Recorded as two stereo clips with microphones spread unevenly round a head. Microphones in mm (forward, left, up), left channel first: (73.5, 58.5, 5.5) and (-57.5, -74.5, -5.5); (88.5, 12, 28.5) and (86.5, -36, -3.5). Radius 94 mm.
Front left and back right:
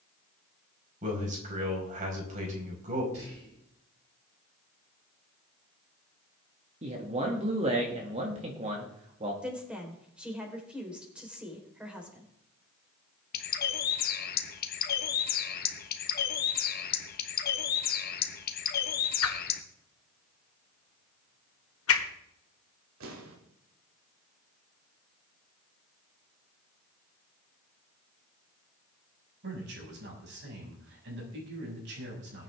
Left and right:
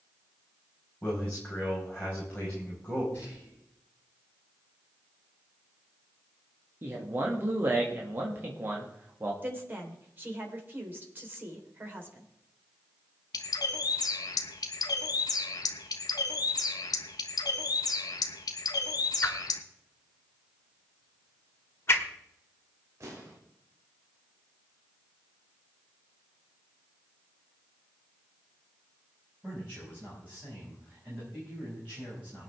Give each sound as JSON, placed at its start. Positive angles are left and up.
{"t": 1.0, "sound": "a man speaking", "azimuth_deg": 170, "distance_m": 5.0}
{"t": 3.1, "sound": "whispering", "azimuth_deg": 170, "distance_m": 7.0}
{"t": 6.8, "sound": "a man speaking", "azimuth_deg": -80, "distance_m": 2.0}
{"t": 9.4, "sound": "a woman speaking", "azimuth_deg": -50, "distance_m": 4.0}
{"t": 13.3, "sound": "a bird", "azimuth_deg": 85, "distance_m": 1.1}
{"t": 19.2, "sound": "a whoosh", "azimuth_deg": 65, "distance_m": 1.8}
{"t": 23.0, "sound": "an explosion", "azimuth_deg": -120, "distance_m": 2.5}
{"t": 29.4, "sound": "a man speaking", "azimuth_deg": -170, "distance_m": 6.0}